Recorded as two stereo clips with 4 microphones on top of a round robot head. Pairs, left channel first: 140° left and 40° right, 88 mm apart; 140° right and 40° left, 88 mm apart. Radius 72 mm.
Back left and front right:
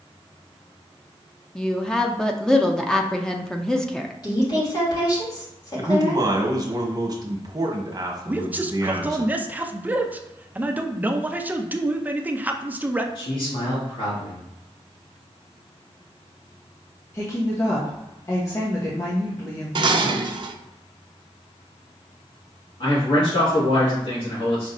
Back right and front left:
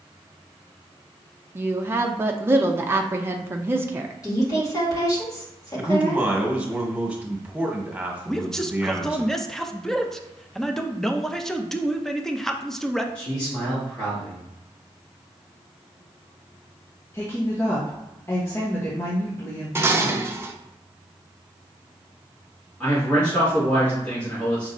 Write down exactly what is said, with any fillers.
You have but little to apprehend from his Do you character. think so, Patience? said Clara. Putumayo is one of the most important We've affluents of just the got our Amazon. nest half built, and I don't know what I shall do if anything happens to Rat. She smiled proudly. Picking it up, I examined it minutely and I have wrenched off the wires and things, and I hold it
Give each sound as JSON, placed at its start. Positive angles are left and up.
{"t": 1.6, "sound": "a woman speaking", "azimuth_deg": 65, "distance_m": 0.6}
{"t": 4.2, "sound": "a woman speaking", "azimuth_deg": 175, "distance_m": 2.0}
{"t": 5.8, "sound": "a man speaking", "azimuth_deg": -25, "distance_m": 1.2}
{"t": 8.2, "sound": "a man speaking", "azimuth_deg": -60, "distance_m": 0.5}
{"t": 13.2, "sound": "a man speaking", "azimuth_deg": 145, "distance_m": 1.8}
{"t": 17.1, "sound": "a woman speaking", "azimuth_deg": 175, "distance_m": 1.1}
{"t": 19.8, "sound": "dishes clattering", "azimuth_deg": -20, "distance_m": 0.5}
{"t": 22.8, "sound": "a man speaking", "azimuth_deg": 145, "distance_m": 2.0}